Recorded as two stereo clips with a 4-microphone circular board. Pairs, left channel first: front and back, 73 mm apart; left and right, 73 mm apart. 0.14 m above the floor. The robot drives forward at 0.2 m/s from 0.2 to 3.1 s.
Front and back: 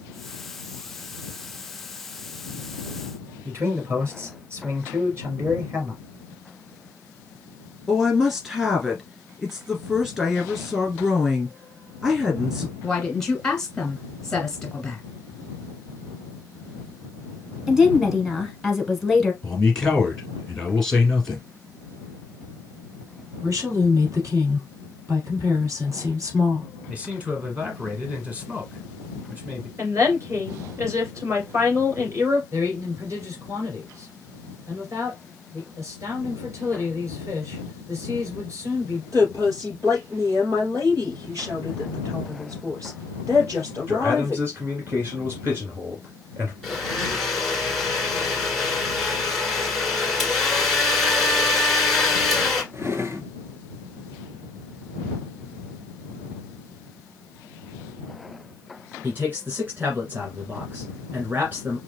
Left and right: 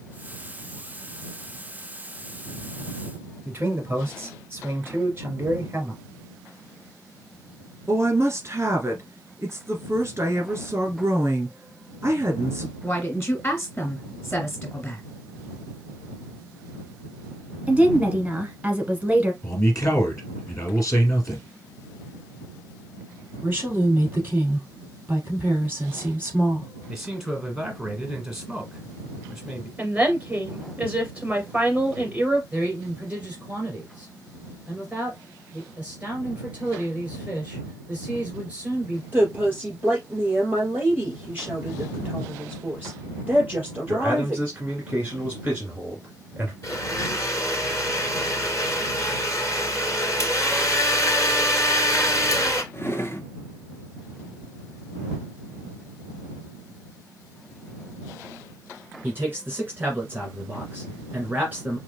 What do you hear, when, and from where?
3.5 s a man speaking: 140° right, 2 m
7.9 s a woman speaking: 100° right, 1.5 m
12.8 s a woman speaking: 75° left, 2.0 m
17.7 s a woman speaking: 100° right, 1.1 m
19.4 s a man speaking: 80° left, 1.8 m
23.4 s a woman speaking: 145° right, 3.5 m
26.9 s a man speaking: 160° right, 1.4 m
29.8 s a woman speaking: 150° right, 2.5 m
32.5 s a man speaking: 155° right, 2.5 m
39.1 s a woman speaking: 140° right, 3.5 m
43.9 s a man speaking: 150° right, 1.9 m
46.6 s a blender: 85° left, 1.5 m
52.7 s a drawer: 140° left, 0.8 m
59.0 s a man speaking: 135° right, 1.6 m